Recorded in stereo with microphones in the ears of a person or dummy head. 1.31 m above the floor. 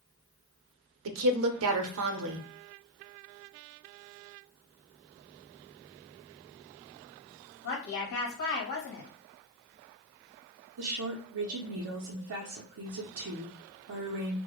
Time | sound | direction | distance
1.1 | a woman speaking | 70° right (ahead or behind) | 0.6 m
7.6 | a woman speaking | 55° left (ahead or behind) | 1.1 m
10.8 | a woman speaking | 70° right (ahead or behind) | 0.5 m